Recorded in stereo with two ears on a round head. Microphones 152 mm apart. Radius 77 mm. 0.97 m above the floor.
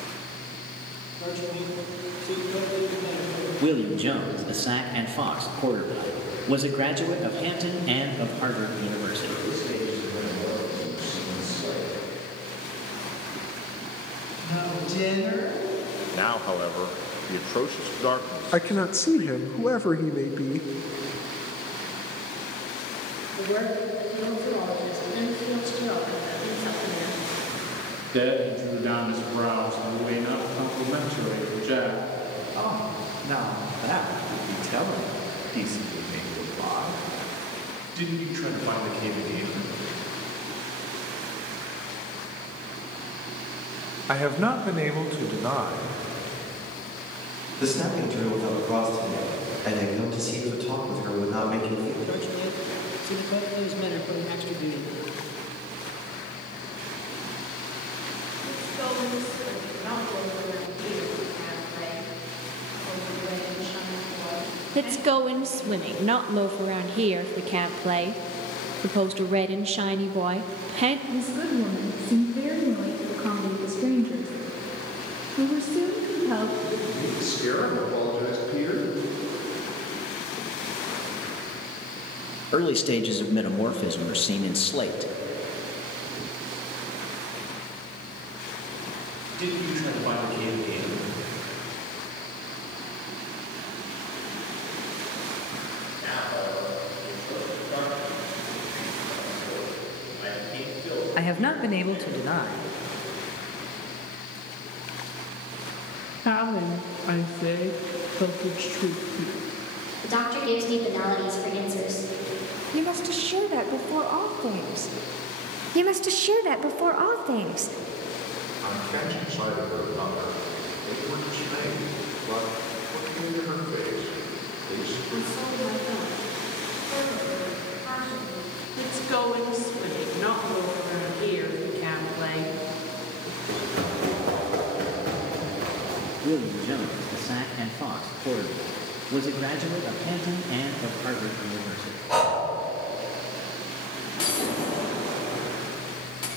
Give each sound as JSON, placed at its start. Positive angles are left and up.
{"t": 1.2, "sound": "a man speaking", "side_deg": 35, "distance_m": 3.5}
{"t": 3.6, "sound": "a man speaking", "side_deg": -35, "distance_m": 1.4}
{"t": 9.3, "sound": "a man speaking", "side_deg": -25, "distance_m": 6.0}
{"t": 14.4, "sound": "a woman speaking", "side_deg": 85, "distance_m": 4.5}
{"t": 16.1, "sound": "a man speaking", "side_deg": 30, "distance_m": 0.6}
{"t": 18.5, "sound": "a man speaking", "side_deg": 15, "distance_m": 0.6}
{"t": 23.4, "sound": "a woman speaking", "side_deg": 70, "distance_m": 3.5}
{"t": 28.1, "sound": "a man speaking", "side_deg": -70, "distance_m": 1.8}
{"t": 32.5, "sound": "a man speaking", "side_deg": -50, "distance_m": 1.9}
{"t": 38.0, "sound": "a man speaking", "side_deg": -75, "distance_m": 4.0}
{"t": 44.1, "sound": "a man speaking", "side_deg": -10, "distance_m": 1.1}
{"t": 47.6, "sound": "a man speaking", "side_deg": 0, "distance_m": 5.0}
{"t": 52.1, "sound": "a man speaking", "side_deg": 80, "distance_m": 1.4}
{"t": 58.5, "sound": "a woman speaking", "side_deg": 0, "distance_m": 6.0}
{"t": 64.8, "sound": "a woman speaking", "side_deg": -35, "distance_m": 0.6}
{"t": 71.1, "sound": "a woman speaking", "side_deg": -15, "distance_m": 1.3}
{"t": 76.6, "sound": "a man speaking", "side_deg": 50, "distance_m": 2.5}
{"t": 82.5, "sound": "a man speaking", "side_deg": 35, "distance_m": 0.9}
{"t": 89.4, "sound": "a man speaking", "side_deg": -60, "distance_m": 5.0}
{"t": 96.0, "sound": "a man speaking", "side_deg": 45, "distance_m": 6.0}
{"t": 101.2, "sound": "a man speaking", "side_deg": 50, "distance_m": 0.9}
{"t": 106.2, "sound": "a woman speaking", "side_deg": 55, "distance_m": 0.7}
{"t": 110.0, "sound": "a woman speaking", "side_deg": 35, "distance_m": 3.5}
{"t": 112.7, "sound": "a woman speaking", "side_deg": -35, "distance_m": 0.8}
{"t": 115.8, "sound": "a woman speaking", "side_deg": -45, "distance_m": 0.6}
{"t": 118.6, "sound": "a man speaking", "side_deg": -30, "distance_m": 4.0}
{"t": 125.1, "sound": "a woman speaking", "side_deg": 10, "distance_m": 3.5}
{"t": 128.8, "sound": "a woman speaking", "side_deg": 80, "distance_m": 2.5}
{"t": 133.5, "sound": "running footsteps", "side_deg": -75, "distance_m": 5.0}
{"t": 136.2, "sound": "a man speaking", "side_deg": -20, "distance_m": 0.9}
{"t": 142.1, "sound": "breathing", "side_deg": 0, "distance_m": 4.5}
{"t": 144.2, "sound": "an explosion", "side_deg": 30, "distance_m": 2.0}